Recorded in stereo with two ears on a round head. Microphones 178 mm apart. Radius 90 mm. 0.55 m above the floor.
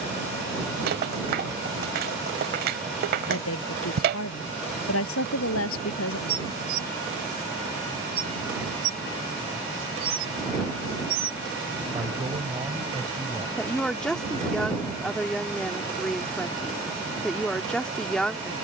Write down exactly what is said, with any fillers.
I beg the kid's pardon, but I suffer the less because... By going on as you are. That you are just as young as other young men of three and twenty. That you are just as young and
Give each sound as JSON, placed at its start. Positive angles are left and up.
{"t": 0.9, "sound": "a rattle", "side_deg": -50}
{"t": 3.3, "sound": "a woman speaking", "side_deg": 75}
{"t": 6.3, "sound": "dishes clattering", "side_deg": -70}
{"t": 11.9, "sound": "a man speaking", "side_deg": -25}
{"t": 13.6, "sound": "a woman speaking", "side_deg": 5}